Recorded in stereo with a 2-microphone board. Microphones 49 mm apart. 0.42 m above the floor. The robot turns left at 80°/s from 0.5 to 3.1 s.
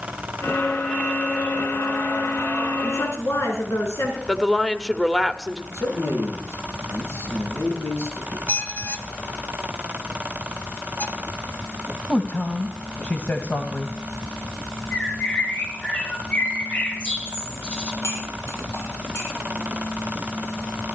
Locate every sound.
2.8 s a woman speaking: 75° left (ahead or behind), 5 m
4.3 s a woman speaking: 10° left (ahead or behind), 1.2 m
5.7 s a man speaking: 80° left, 9.5 m
8.5 s a squeak: 40° left (ahead or behind), 2.5 m
12.1 s a man speaking: 30° left (ahead or behind), 2.0 m
14.9 s a bird: 40° left (ahead or behind), 10 m
18.0 s cutlery clinking: 85° left, 9.5 m